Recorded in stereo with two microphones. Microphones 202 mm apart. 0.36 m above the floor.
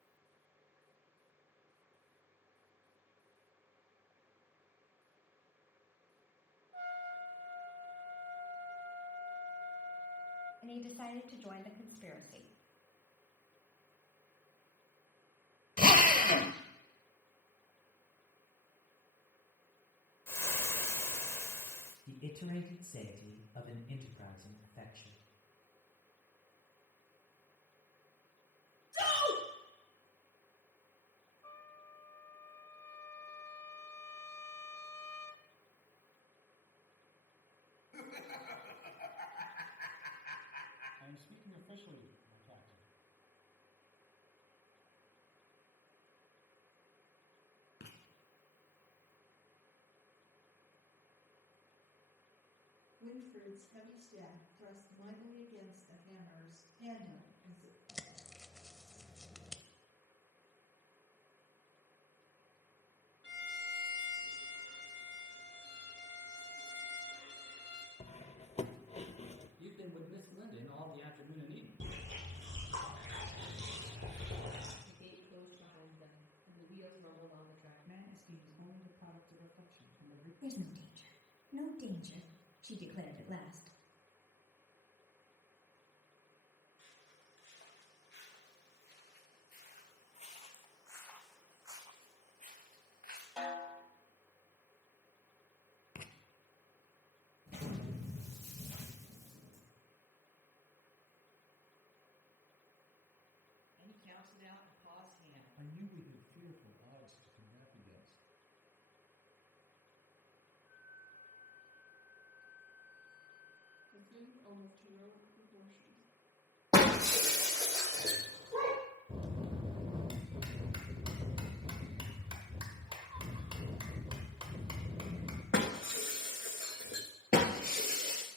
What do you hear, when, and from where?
6.7 s a trumpet: 70° right (ahead or behind), 0.7 m
10.6 s a woman speaking: 5° left (ahead or behind), 2.5 m
15.8 s a drill: 45° left (ahead or behind), 0.8 m
20.3 s frying: 15° left (ahead or behind), 0.9 m
22.1 s a man speaking: 45° left (ahead or behind), 1.6 m
28.9 s a shout: 20° right (ahead or behind), 5.5 m
31.4 s a trumpet: 15° left (ahead or behind), 0.6 m
37.9 s laughter: 55° left (ahead or behind), 2.0 m
41.0 s a man speaking: 30° right (ahead or behind), 1.9 m
47.8 s writing: 65° left (ahead or behind), 1.6 m
53.0 s a woman speaking: 55° right (ahead or behind), 6.5 m
57.9 s a bird: centre (ahead or behind), 0.5 m
63.2 s a violin: 75° left (ahead or behind), 3 m
68.0 s cutlery clinking: 35° left (ahead or behind), 0.6 m
69.6 s a man speaking: 75° right (ahead or behind), 3.5 m
71.8 s chewing: 75° right (ahead or behind), 4.5 m
74.9 s a woman speaking: 40° right (ahead or behind), 4.5 m
77.8 s a man speaking: 60° right (ahead or behind), 2.5 m
80.4 s a woman speaking: 55° right (ahead or behind), 2.5 m
86.8 s footsteps: 70° left (ahead or behind), 4 m; by 93.3 s 55° right (ahead or behind), 1.9 m
93.4 s a snare drum: centre (ahead or behind), 6 m
96.0 s writing: 45° left (ahead or behind), 0.7 m
97.5 s an explosion: 55° right (ahead or behind), 7 m
103.8 s a man speaking: 55° right (ahead or behind), 2.5 m
105.6 s a man speaking: 55° right (ahead or behind), 1.9 m
110.7 s a flute: 10° right (ahead or behind), 3 m
113.9 s a woman speaking: 25° right (ahead or behind), 5 m
116.7 s breaking glass: 20° right (ahead or behind), 4.5 m
119.1 s a bell: 25° right (ahead or behind), 1.5 m
125.5 s breaking glass: 80° left, 2 m
127.3 s breaking glass: 50° left (ahead or behind), 2.5 m